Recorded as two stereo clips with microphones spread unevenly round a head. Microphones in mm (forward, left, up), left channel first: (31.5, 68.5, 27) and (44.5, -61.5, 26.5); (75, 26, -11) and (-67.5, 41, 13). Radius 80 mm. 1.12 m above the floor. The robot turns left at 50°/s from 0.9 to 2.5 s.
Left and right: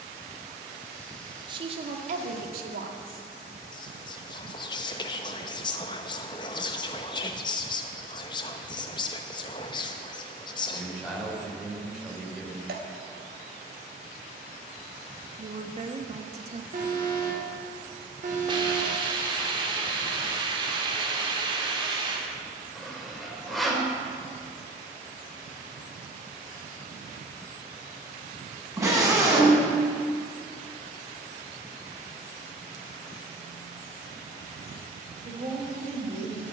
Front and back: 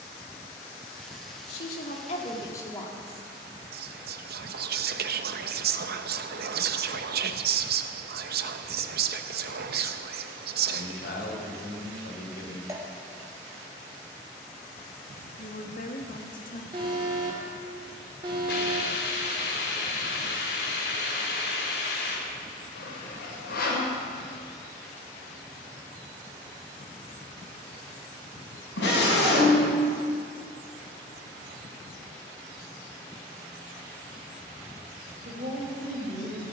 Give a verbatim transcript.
She shall have everything she wants. You were very right to take them.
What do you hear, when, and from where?
1.5 s a woman speaking: 30° right, 2 m; by 3.3 s 80° right, 2 m
3.7 s whispering: 160° left, 0.9 m
10.7 s a man speaking: 5° left, 4 m
12.7 s dripping: 110° right, 1.5 m
15.4 s a woman speaking: 45° right, 1.7 m
16.7 s an alarm: 125° right, 2.5 m
18.5 s a hiss: 30° right, 3 m
22.8 s sawing: 5° left, 5.5 m
28.8 s a scream: 15° right, 7.5 m
35.2 s a woman speaking: 135° right, 4.5 m